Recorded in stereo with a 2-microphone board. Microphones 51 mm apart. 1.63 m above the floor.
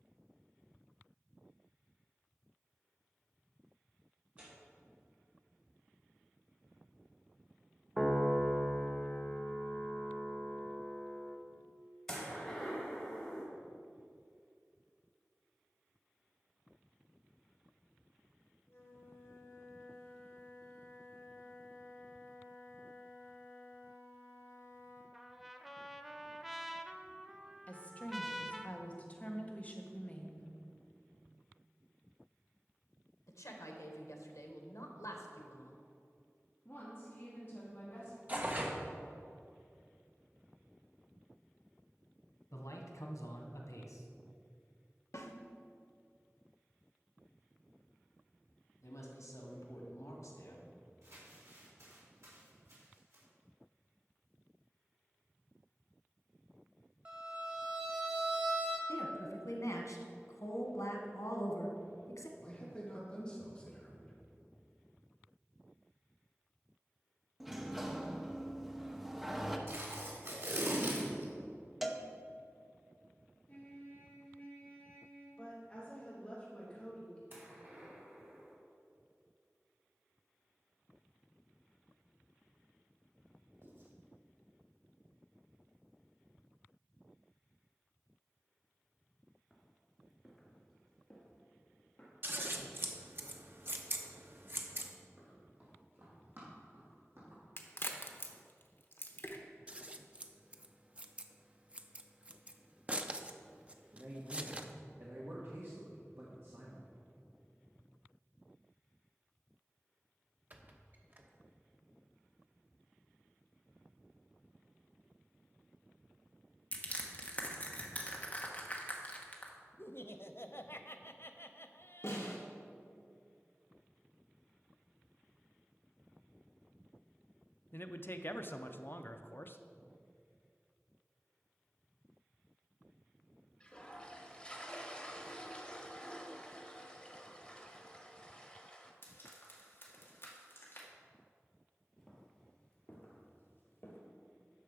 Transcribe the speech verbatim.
As strangers, I was determined we should remain. The check I gave you yesterday will not last you long. Once he even took my best. The light comes on apace. There must be some important marks there. Matched, coal black all over, except why have they not themselves there? But as I had left my coating, They did, and they worked hastily, but silently. And it would take ever so much longer, of course.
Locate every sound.
4.4 s tearing paper: 25° right (ahead or behind), 3.5 m
8.0 s a piano: centre (ahead or behind), 0.9 m
12.1 s a gunshot: 10° left (ahead or behind), 3 m
18.7 s a flute: 55° left (ahead or behind), 3 m
25.1 s a trumpet: 5° right (ahead or behind), 0.6 m
27.7 s a woman speaking: 30° left (ahead or behind), 1.3 m
33.3 s a woman speaking: 80° left, 1.5 m
36.6 s a woman speaking: 40° left (ahead or behind), 3 m
38.3 s tearing paper: 30° right (ahead or behind), 1.1 m
42.5 s a man speaking: 80° left, 1.4 m
45.1 s a snare drum: 65° left (ahead or behind), 0.8 m
48.8 s a woman speaking: 80° left, 2.5 m
51.0 s crumpling: 65° right (ahead or behind), 4 m
57.0 s a violin: 25° right (ahead or behind), 1.5 m
58.9 s a woman speaking: 85° left, 1.5 m
62.4 s a man speaking: 20° left (ahead or behind), 2 m
67.4 s a sliding door: 5° right (ahead or behind), 0.9 m
69.7 s tape being pulled: 55° right (ahead or behind), 2.5 m
71.8 s a cowbell: 5° right (ahead or behind), 0.7 m
73.5 s a trumpet: 25° left (ahead or behind), 2.5 m
75.4 s a woman speaking: 20° left (ahead or behind), 3 m
77.3 s a gunshot: 40° right (ahead or behind), 2.5 m
83.6 s writing: 60° right (ahead or behind), 2.5 m
89.5 s footsteps: 10° right (ahead or behind), 1.6 m; by 92.1 s 20° left (ahead or behind), 3 m
92.2 s scissors: 45° right (ahead or behind), 0.9 m
95.2 s running footsteps: 25° right (ahead or behind), 3.5 m; by 97.4 s 55° right (ahead or behind), 5 m
97.6 s a crack: 45° left (ahead or behind), 0.9 m
99.7 s scissors: 25° right (ahead or behind), 0.5 m
103.9 s a man speaking: 45° right (ahead or behind), 1.3 m
110.5 s a squeak: 40° right (ahead or behind), 0.9 m
116.7 s crushing: 30° left (ahead or behind), 1.2 m
119.8 s laughter: 45° left (ahead or behind), 0.6 m
122.0 s a snare drum: 60° left (ahead or behind), 2 m
127.7 s a man speaking: 45° left (ahead or behind), 0.5 m
133.6 s a toilet flushing: 20° left (ahead or behind), 1.2 m
139.0 s frying: 50° left (ahead or behind), 1.7 m
142.0 s footsteps: 10° left (ahead or behind), 2 m; by 144.0 s 45° left (ahead or behind), 2.5 m